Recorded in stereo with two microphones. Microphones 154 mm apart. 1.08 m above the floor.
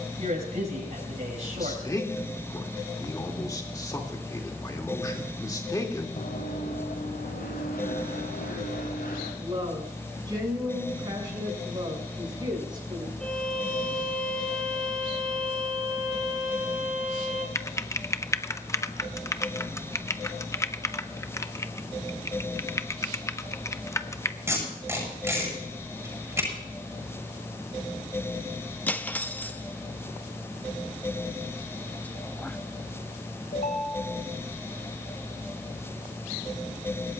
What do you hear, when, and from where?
0.2 s a man speaking: 50° right (ahead or behind), 6 m
1.6 s a man speaking: 25° left (ahead or behind), 2 m
6.2 s running footsteps: 55° left (ahead or behind), 2.5 m; by 9.3 s 75° left (ahead or behind), 5.5 m
9.4 s a woman speaking: 30° right (ahead or behind), 5.5 m
13.2 s a violin: 5° left (ahead or behind), 3 m
17.6 s typing on a keyboard: 20° left (ahead or behind), 0.6 m
24.5 s tape being pulled: 15° right (ahead or behind), 7.5 m
28.9 s cutlery clinking: 10° left (ahead or behind), 0.6 m
33.5 s a ringtone: 80° left, 3.5 m